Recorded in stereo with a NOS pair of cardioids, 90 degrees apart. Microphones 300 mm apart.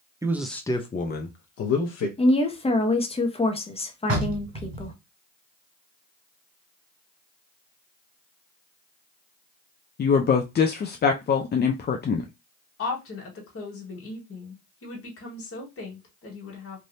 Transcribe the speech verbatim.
She was a stiff woman, a little fit. In youth, there are always two forces fighting in people. You are both disrespectful and impertinent. Often at the close of an evening, he would become so faint that he would have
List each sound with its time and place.
0.2 s a man speaking: 10° right, 0.8 m; by 2.1 s 60° left, 1.1 m
2.2 s a woman speaking: 20° left, 1.0 m
4.1 s knocking: 25° right, 2 m
10.0 s a woman speaking: 35° left, 0.5 m
12.8 s a woman speaking: 50° left, 1.7 m